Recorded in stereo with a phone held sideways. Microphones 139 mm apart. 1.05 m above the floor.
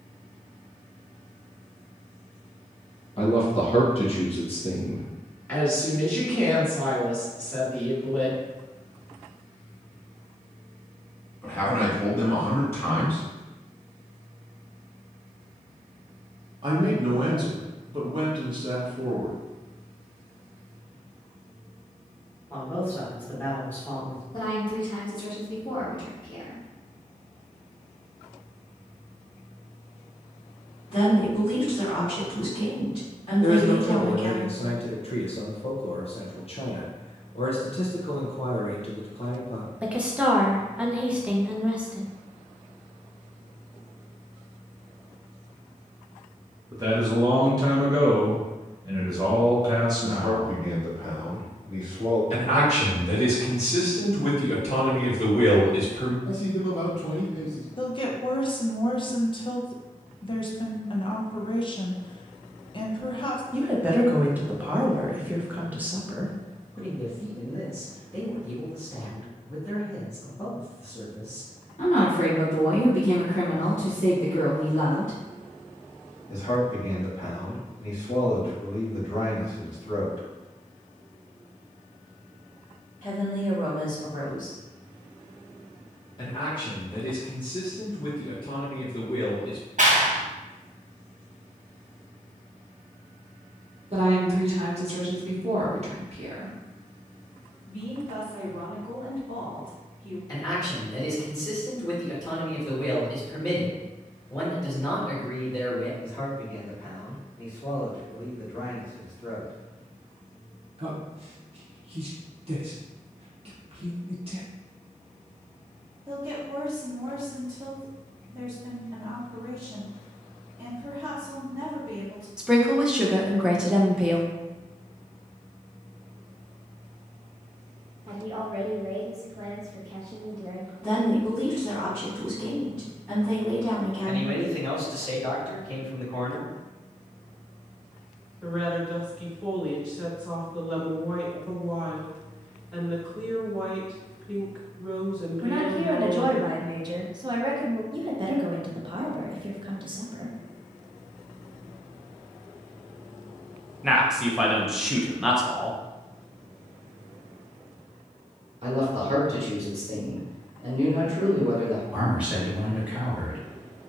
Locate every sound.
3.2 s a man speaking: 45° left (ahead or behind), 0.9 m
5.5 s a woman speaking: 15° left (ahead or behind), 1.8 m
11.4 s a man speaking: 20° left (ahead or behind), 1.9 m
16.6 s a man speaking: 35° right (ahead or behind), 0.8 m
22.5 s a man speaking: 15° left (ahead or behind), 1.4 m
24.3 s a woman speaking: 35° left (ahead or behind), 1.0 m
30.9 s a woman speaking: 40° left (ahead or behind), 1.5 m
33.4 s a man speaking: 45° left (ahead or behind), 0.5 m
39.8 s a woman speaking: 10° right (ahead or behind), 0.6 m
46.7 s a man speaking: 30° right (ahead or behind), 0.6 m
50.0 s a man speaking: 70° left (ahead or behind), 2.0 m
52.3 s a man speaking: 50° left (ahead or behind), 1.6 m
56.2 s a man speaking: 60° left (ahead or behind), 1.0 m
57.8 s a woman speaking: 40° left (ahead or behind), 0.6 m
63.5 s a woman speaking: 10° right (ahead or behind), 0.7 m
66.8 s a man speaking: 20° left (ahead or behind), 1.0 m
71.8 s a woman speaking: 60° left (ahead or behind), 0.8 m
76.3 s a man speaking: 60° left (ahead or behind), 1.3 m
83.0 s a woman speaking: 75° left (ahead or behind), 1.5 m
86.2 s a man speaking: 40° left (ahead or behind), 0.7 m
89.8 s a clap: 65° right (ahead or behind), 0.6 m
93.9 s a woman speaking: 50° right (ahead or behind), 0.9 m
97.7 s a woman speaking: 70° left (ahead or behind), 1.7 m
100.3 s a man speaking: 25° left (ahead or behind), 1.6 m
106.0 s a man speaking: 15° left (ahead or behind), 1.6 m
110.8 s a man speaking: 45° right (ahead or behind), 0.6 m
116.1 s a woman speaking: 15° right (ahead or behind), 0.8 m
122.4 s a woman speaking: 5° right (ahead or behind), 0.5 m
128.1 s a woman speaking: 25° right (ahead or behind), 0.7 m
130.8 s a woman speaking: 5° left (ahead or behind), 1.1 m
134.1 s a man speaking: 35° left (ahead or behind), 1.7 m
138.4 s a woman speaking: 10° right (ahead or behind), 1.2 m
145.4 s a woman speaking: 30° right (ahead or behind), 0.6 m
147.9 s a woman speaking: 35° right (ahead or behind), 0.6 m
153.8 s a man speaking: 5° right (ahead or behind), 0.5 m
158.6 s a man speaking: 50° right (ahead or behind), 1.3 m
161.9 s a man speaking: 10° right (ahead or behind), 1.2 m